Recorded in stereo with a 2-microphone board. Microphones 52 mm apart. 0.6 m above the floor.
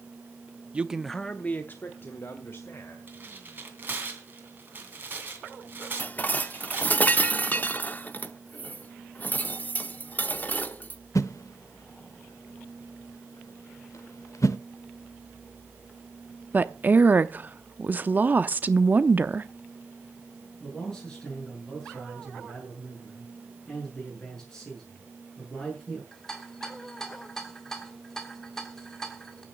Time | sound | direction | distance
0.7 | a man speaking | 25° right (ahead or behind) | 0.7 m
3.1 | tearing paper | 40° right (ahead or behind) | 2.5 m
6.0 | dishes clattering | 35° left (ahead or behind) | 0.8 m
11.2 | a whoosh | 80° left | 0.9 m
16.5 | a woman speaking | 35° right (ahead or behind) | 0.7 m
20.6 | a man speaking | 10° left (ahead or behind) | 7 m
26.1 | a rattle | 5° left (ahead or behind) | 1.9 m